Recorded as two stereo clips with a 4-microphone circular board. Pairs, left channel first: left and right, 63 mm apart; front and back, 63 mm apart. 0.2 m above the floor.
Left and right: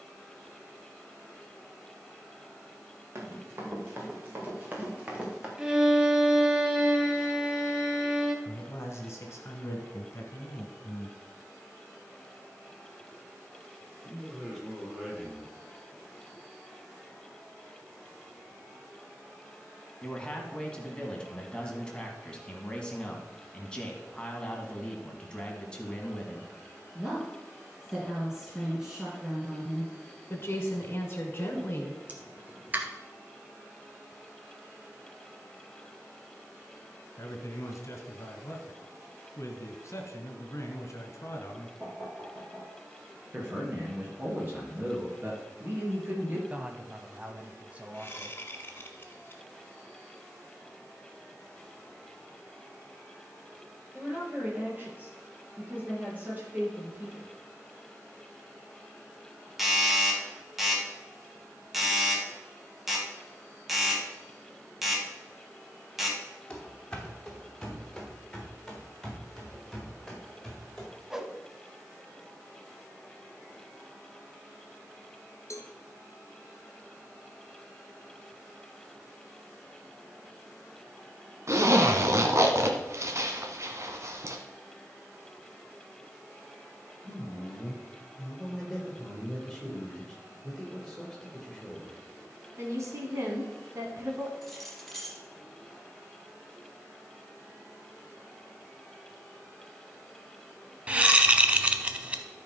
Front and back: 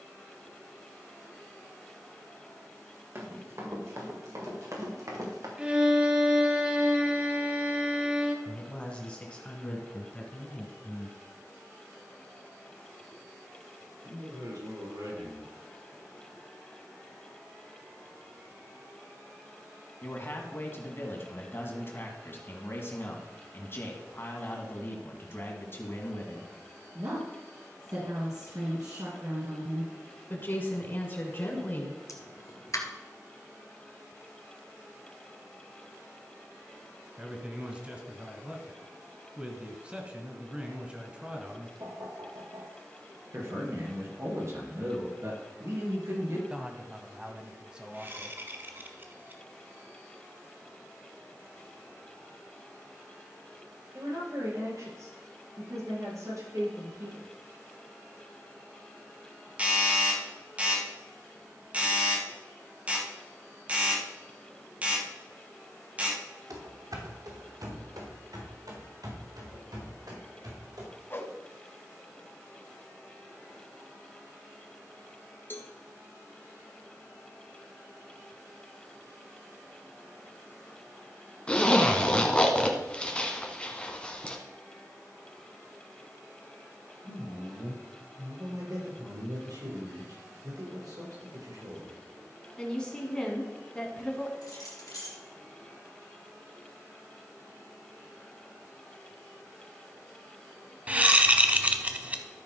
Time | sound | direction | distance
3.1 | running footsteps | 135° right | 3.5 m
5.6 | a violin | 145° right | 1.1 m
8.4 | a man speaking | 65° left | 2.0 m
14.0 | a man speaking | 175° right | 4.5 m
20.0 | a man speaking | 25° left | 2.0 m
26.9 | a woman speaking | 170° right | 2.5 m
30.3 | a woman speaking | 45° left | 2.5 m
32.1 | a pop | 25° right | 1.4 m
37.2 | a man speaking | 110° left | 1.7 m
41.8 | knocking | 160° right | 4 m
43.3 | a man speaking | 145° right | 4 m
46.5 | a man speaking | 125° right | 1.0 m
47.9 | a whoosh | 130° left | 1.3 m
53.9 | a woman speaking | 155° right | 4.5 m
59.6 | a doorbell | 175° right | 1.9 m
66.5 | running footsteps | 170° left | 2.5 m
71.1 | a whoosh | 10° right | 0.9 m
75.5 | a cowbell | 55° left | 1.0 m
81.5 | a zipper | 65° right | 1.3 m
87.0 | a man speaking | straight behind | 4.5 m
92.6 | a woman speaking | 70° right | 2 m
94.4 | keys jangling | 5° left | 2.5 m
100.9 | a whoosh | 140° right | 0.8 m